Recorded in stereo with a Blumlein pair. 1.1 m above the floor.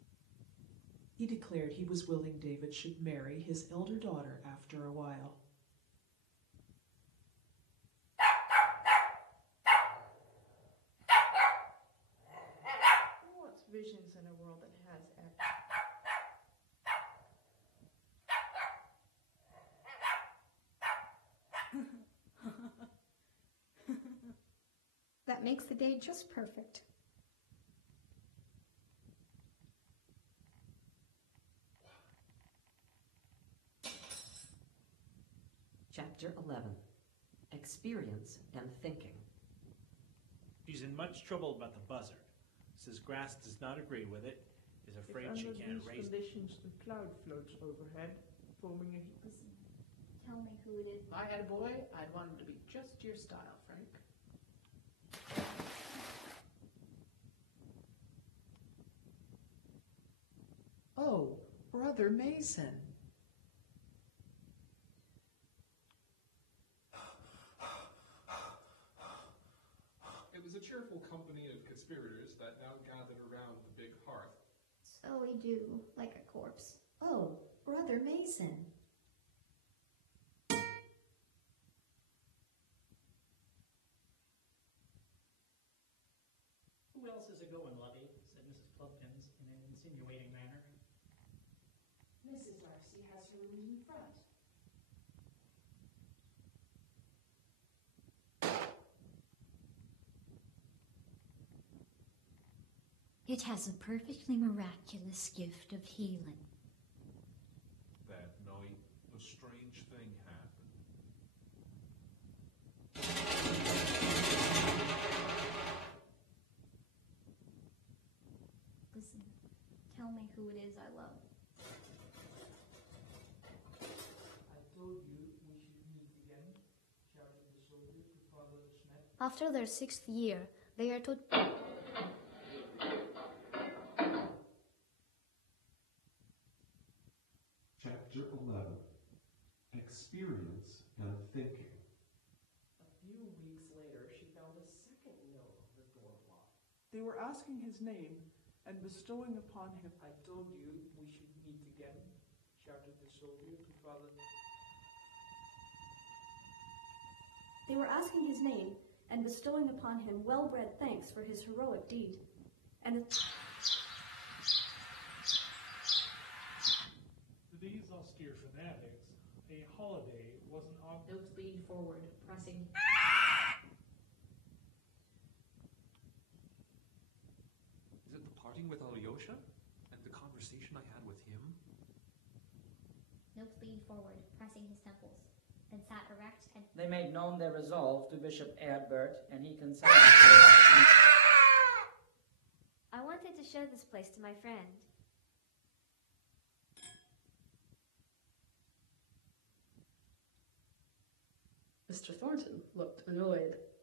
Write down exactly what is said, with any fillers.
He declared he was willing David should marry his elder daughter after a while. Who wants visions in a world that has action? That makes the day just perfect. Chapter eleven. Experience and Thinking. She's in much trouble about the buzzard. Says grass does not agree with it, is afraid if she can't raise it. Under these conditions, the cloud floats overhead, forming a... Tell me who it is. If I had a boy, I'd want him to be just your style, Frank. Oh, Brother Mason. It was a cheerful company of conspirators that now gathered around the big hearth. So we do, like a corpse. Oh, Brother Mason. Who else is it going, Lovey? Said Missus Plupkins in an insinuating manner. Missus Darcy has her room in front. It has a perfectly miraculous gift of healing. That night, a strange thing happened. Listen, tell me who it is I love. I told you we should meet again, shouted the soldier to Father Schneck. After their sixth year, they are to... Chapter eleven. Experience and Thinking. A few weeks later, she found a second note on the door block. They were asking his name and bestowing upon him. I told you we should meet again, shouted the soldier to Father. They were asking his name and bestowing upon him well-bred thanks for his heroic deed. And the Today's austere fanatics, a holiday wasn't on. Notes leaned forward, pressing. Is it the parting with Alyosha? And the conversation I had with him? Notes leaned forward, pressing his temples, then sat erect and... They made known their resolve to Bishop Erdbert, and he consented to... I wanted to show this place to my friend. Mister Thornton looked annoyed.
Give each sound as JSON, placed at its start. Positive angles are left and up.
{"t": 1.2, "sound": "a woman speaking", "azimuth_deg": -25, "distance_m": 1.3}
{"t": 8.2, "sound": "a dog barking", "azimuth_deg": 25, "distance_m": 4.0}
{"t": 13.2, "sound": "a woman speaking", "azimuth_deg": -25, "distance_m": 1.9}
{"t": 15.4, "sound": "a dog barking", "azimuth_deg": 10, "distance_m": 3.0}
{"t": 21.7, "sound": "laughter", "azimuth_deg": 30, "distance_m": 0.7}
{"t": 25.3, "sound": "a woman speaking", "azimuth_deg": 60, "distance_m": 0.6}
{"t": 31.8, "sound": "whispering", "azimuth_deg": 15, "distance_m": 3.0}
{"t": 33.8, "sound": "cutlery clinking", "azimuth_deg": -15, "distance_m": 2.0}
{"t": 35.9, "sound": "a man speaking", "azimuth_deg": -30, "distance_m": 1.1}
{"t": 40.7, "sound": "a man speaking", "azimuth_deg": -30, "distance_m": 0.8}
{"t": 45.1, "sound": "a woman speaking", "azimuth_deg": 40, "distance_m": 0.7}
{"t": 49.2, "sound": "a woman speaking", "azimuth_deg": 65, "distance_m": 3.5}
{"t": 51.1, "sound": "a woman speaking", "azimuth_deg": 60, "distance_m": 1.1}
{"t": 55.1, "sound": "a splash", "azimuth_deg": 10, "distance_m": 0.5}
{"t": 61.0, "sound": "a woman speaking", "azimuth_deg": 60, "distance_m": 0.6}
{"t": 66.9, "sound": "breathing", "azimuth_deg": 55, "distance_m": 1.5}
{"t": 70.3, "sound": "a man speaking", "azimuth_deg": 65, "distance_m": 3.0}
{"t": 74.8, "sound": "a woman speaking", "azimuth_deg": -55, "distance_m": 0.6}
{"t": 77.0, "sound": "a woman speaking", "azimuth_deg": -70, "distance_m": 0.8}
{"t": 80.5, "sound": "a guitar", "azimuth_deg": -45, "distance_m": 1.7}
{"t": 86.9, "sound": "a man speaking", "azimuth_deg": 50, "distance_m": 2.5}
{"t": 92.2, "sound": "a woman speaking", "azimuth_deg": 55, "distance_m": 3.5}
{"t": 98.4, "sound": "a gunshot", "azimuth_deg": -55, "distance_m": 0.7}
{"t": 103.3, "sound": "a woman speaking", "azimuth_deg": 0, "distance_m": 0.9}
{"t": 108.1, "sound": "a man speaking", "azimuth_deg": 15, "distance_m": 2.0}
{"t": 113.0, "sound": "dishes clattering", "azimuth_deg": 5, "distance_m": 2.0}
{"t": 118.9, "sound": "a woman speaking", "azimuth_deg": 10, "distance_m": 1.4}
{"t": 121.6, "sound": "a drawer", "azimuth_deg": 65, "distance_m": 4.0}
{"t": 124.5, "sound": "a woman speaking", "azimuth_deg": 20, "distance_m": 4.0}
{"t": 129.2, "sound": "a woman speaking", "azimuth_deg": 30, "distance_m": 0.6}
{"t": 131.3, "sound": "a door slam", "azimuth_deg": 30, "distance_m": 4.0}
{"t": 137.8, "sound": "a man speaking", "azimuth_deg": 60, "distance_m": 3.5}
{"t": 142.8, "sound": "a woman speaking", "azimuth_deg": 45, "distance_m": 4.0}
{"t": 146.9, "sound": "a woman speaking", "azimuth_deg": 10, "distance_m": 1.6}
{"t": 150.0, "sound": "a woman speaking", "azimuth_deg": 20, "distance_m": 3.5}
{"t": 154.2, "sound": "a violin", "azimuth_deg": -50, "distance_m": 1.1}
{"t": 157.7, "sound": "a woman speaking", "azimuth_deg": -65, "distance_m": 0.8}
{"t": 163.1, "sound": "a bird", "azimuth_deg": 20, "distance_m": 1.1}
{"t": 167.5, "sound": "a man speaking", "azimuth_deg": 40, "distance_m": 2.0}
{"t": 171.1, "sound": "a woman speaking", "azimuth_deg": 15, "distance_m": 1.9}
{"t": 172.8, "sound": "a scream", "azimuth_deg": 15, "distance_m": 0.9}
{"t": 178.1, "sound": "a man speaking", "azimuth_deg": -55, "distance_m": 0.7}
{"t": 183.3, "sound": "a woman speaking", "azimuth_deg": 5, "distance_m": 1.3}
{"t": 186.8, "sound": "a man speaking", "azimuth_deg": -40, "distance_m": 1.2}
{"t": 189.8, "sound": "a scream", "azimuth_deg": -70, "distance_m": 0.5}
{"t": 192.9, "sound": "a woman speaking", "azimuth_deg": 40, "distance_m": 0.8}
{"t": 196.8, "sound": "a clink", "azimuth_deg": 50, "distance_m": 2.0}
{"t": 201.9, "sound": "a woman speaking", "azimuth_deg": -55, "distance_m": 0.9}